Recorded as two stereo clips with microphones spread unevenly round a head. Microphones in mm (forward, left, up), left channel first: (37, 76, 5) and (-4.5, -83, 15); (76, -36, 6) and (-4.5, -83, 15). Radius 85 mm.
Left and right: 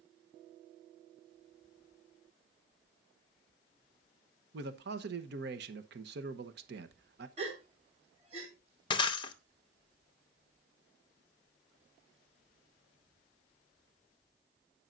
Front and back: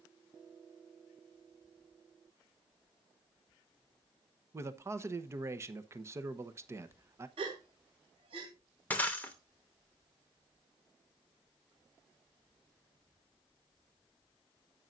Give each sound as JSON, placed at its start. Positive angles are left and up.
{"t": 4.5, "sound": "a man speaking", "azimuth_deg": -95, "distance_m": 0.9}
{"t": 7.4, "sound": "a gasp", "azimuth_deg": -155, "distance_m": 2.5}
{"t": 8.9, "sound": "breaking glass", "azimuth_deg": 95, "distance_m": 0.7}